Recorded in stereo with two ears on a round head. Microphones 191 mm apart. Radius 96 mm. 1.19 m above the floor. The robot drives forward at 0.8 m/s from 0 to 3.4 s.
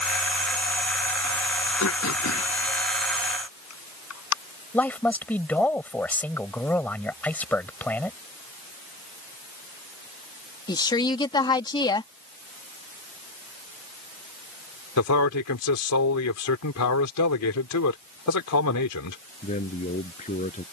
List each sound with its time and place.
1.8 s throat clearing: 70° left (ahead or behind); by 4.4 s 80° left
4.7 s a man speaking: 10° left (ahead or behind)
10.7 s a woman speaking: 20° left (ahead or behind)
15.0 s a man speaking: 85° left
19.4 s a man speaking: 35° left (ahead or behind)